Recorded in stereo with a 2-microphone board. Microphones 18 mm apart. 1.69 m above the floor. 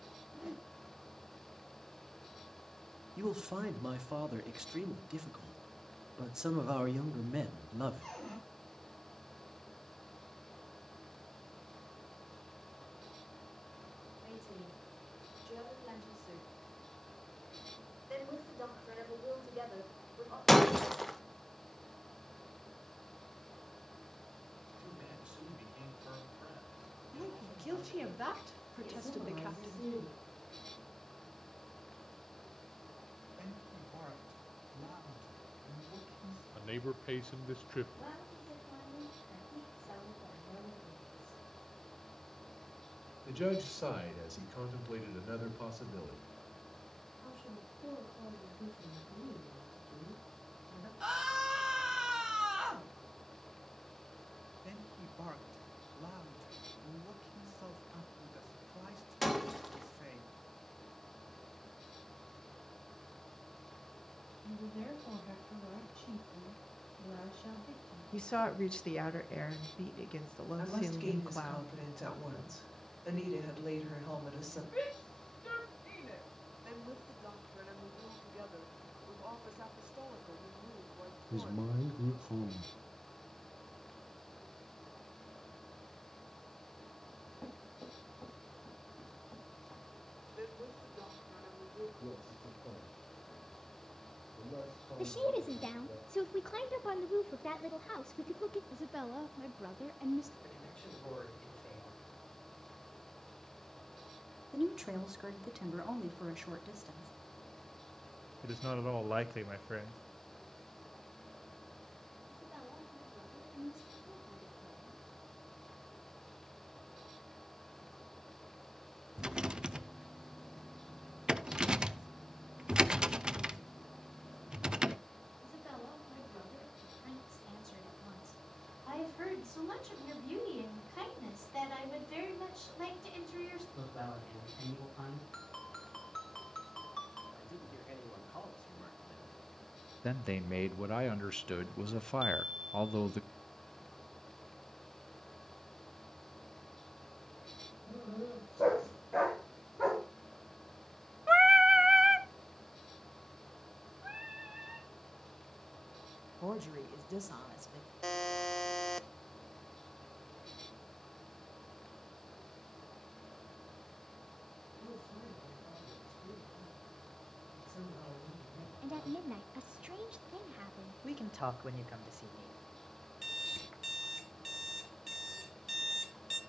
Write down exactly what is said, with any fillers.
You will find my father extremely difficult, but some of our younger men love him. eighteen. German lentil soup. Then with the doctor and will will together with two men soon became firm friends. You'll be guilty of that, protested the captain. A neighbor pays him this tribute. Well, he said finally, and he himself got a murmur of applause. The judge sighed as he contemplated another possibility. How should the poor horrible creature like me know what to do? Ah! Then he barked, loud, and woke himself up with a surprised look on his face. You will therefore have to ride chiefly where I shall hit you. He saw it reach the outer air and beat against the low ceiling cloud. I must gain his confidence at once. Anita had laid her helmet aside. Mister Phoenix! Then with the doctrine and the will together, with office apostolical we move right toward. His mind grew calm. Then with the doctrine and the will. Yes, it's a pledge. The shade isn't down, so if we climbed up on the roof of that little house, we could look at Isabella, my brother, and Mister The connection roared and failed. The new trail skirted the timber only for a short distance. It is not at all likely, my friends. Isabella, my brother, and Mister Hill had a plan. Isabella, my brother, the prince answered at once. I have heard so much of your beauty and kindness that I would very much like to enter your... Look well at him, and you will find... I didn't hear anyone call us, remarked Anita. Then they made what I understood was a fire, although the... Forgery is dishonest, Vic. You will find my father extremely difficult, but some of our younger men... And at midnight, a strange thing happened. We can talk when you come to see me.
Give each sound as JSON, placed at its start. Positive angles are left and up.
{"t": 0.2, "sound": "a whoosh", "side_deg": -35, "distance_m": 0.8}
{"t": 3.2, "sound": "a man speaking", "side_deg": -40, "distance_m": 1.3}
{"t": 8.0, "sound": "a cupboard door", "side_deg": 35, "distance_m": 7.0}
{"t": 14.2, "sound": "a woman speaking", "side_deg": -15, "distance_m": 5.5}
{"t": 18.1, "sound": "a woman speaking", "side_deg": -30, "distance_m": 5.5}
{"t": 20.5, "sound": "breaking glass", "side_deg": 10, "distance_m": 0.9}
{"t": 24.8, "sound": "a man speaking", "side_deg": -65, "distance_m": 5.0}
{"t": 27.1, "sound": "a woman speaking", "side_deg": -10, "distance_m": 2.0}
{"t": 28.8, "sound": "a woman speaking", "side_deg": 85, "distance_m": 4.5}
{"t": 33.4, "sound": "a man speaking", "side_deg": -70, "distance_m": 4.0}
{"t": 36.5, "sound": "a man speaking", "side_deg": 50, "distance_m": 0.6}
{"t": 38.0, "sound": "a woman speaking", "side_deg": 50, "distance_m": 4.5}
{"t": 43.2, "sound": "a man speaking", "side_deg": 10, "distance_m": 2.0}
{"t": 47.2, "sound": "a woman speaking", "side_deg": 25, "distance_m": 9.5}
{"t": 51.0, "sound": "a scream", "side_deg": -35, "distance_m": 4.5}
{"t": 54.6, "sound": "a man speaking", "side_deg": -25, "distance_m": 1.6}
{"t": 59.2, "sound": "breaking glass", "side_deg": 10, "distance_m": 1.9}
{"t": 64.4, "sound": "a woman speaking", "side_deg": 60, "distance_m": 7.0}
{"t": 68.1, "sound": "a woman speaking", "side_deg": 60, "distance_m": 1.1}
{"t": 70.6, "sound": "a woman speaking", "side_deg": 10, "distance_m": 4.0}
{"t": 74.7, "sound": "a shout", "side_deg": 75, "distance_m": 2.5}
{"t": 76.6, "sound": "a woman speaking", "side_deg": -85, "distance_m": 1.9}
{"t": 81.3, "sound": "a man speaking", "side_deg": -5, "distance_m": 0.9}
{"t": 87.1, "sound": "knocking", "side_deg": 30, "distance_m": 9.0}
{"t": 90.4, "sound": "a woman speaking", "side_deg": -80, "distance_m": 2.5}
{"t": 92.0, "sound": "a man speaking", "side_deg": 30, "distance_m": 3.0}
{"t": 95.0, "sound": "a woman speaking", "side_deg": 45, "distance_m": 0.6}
{"t": 98.7, "sound": "a woman speaking", "side_deg": -15, "distance_m": 0.5}
{"t": 100.4, "sound": "a man speaking", "side_deg": 85, "distance_m": 4.5}
{"t": 104.5, "sound": "a woman speaking", "side_deg": -25, "distance_m": 1.7}
{"t": 108.4, "sound": "a man speaking", "side_deg": -10, "distance_m": 0.5}
{"t": 112.3, "sound": "a woman speaking", "side_deg": -35, "distance_m": 3.0}
{"t": 119.2, "sound": "a rattle", "side_deg": -60, "distance_m": 0.7}
{"t": 125.4, "sound": "a woman speaking", "side_deg": 40, "distance_m": 9.0}
{"t": 126.8, "sound": "a woman speaking", "side_deg": 25, "distance_m": 7.0}
{"t": 133.8, "sound": "a man speaking", "side_deg": 40, "distance_m": 5.5}
{"t": 135.3, "sound": "a ringtone", "side_deg": 55, "distance_m": 3.5}
{"t": 137.3, "sound": "a man speaking", "side_deg": 75, "distance_m": 1.9}
{"t": 140.0, "sound": "a man speaking", "side_deg": 35, "distance_m": 0.6}
{"t": 142.2, "sound": "a chime", "side_deg": -55, "distance_m": 1.1}
{"t": 147.9, "sound": "a dog barking", "side_deg": 20, "distance_m": 7.5}
{"t": 151.3, "sound": "singing", "side_deg": -30, "distance_m": 0.6}
{"t": 154.0, "sound": "singing", "side_deg": -60, "distance_m": 2.5}
{"t": 156.4, "sound": "a woman speaking", "side_deg": -10, "distance_m": 1.2}
{"t": 158.0, "sound": "a buzzer", "side_deg": 30, "distance_m": 0.6}
{"t": 164.8, "sound": "a man speaking", "side_deg": 45, "distance_m": 7.5}
{"t": 168.8, "sound": "a woman speaking", "side_deg": -80, "distance_m": 0.9}
{"t": 171.0, "sound": "a man speaking", "side_deg": -20, "distance_m": 0.9}
{"t": 173.2, "sound": "an alarm clock", "side_deg": -15, "distance_m": 1.5}